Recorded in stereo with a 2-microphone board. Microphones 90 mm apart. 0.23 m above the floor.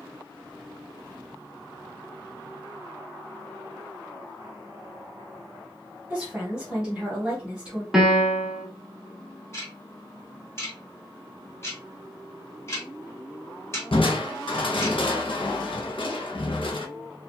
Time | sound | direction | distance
6.1 | a woman speaking | 10° right (ahead or behind) | 1.0 m
7.9 | a piano | 5° right (ahead or behind) | 0.6 m
9.5 | ticking | 30° left (ahead or behind) | 1.4 m
13.9 | crushing | 70° left (ahead or behind) | 0.5 m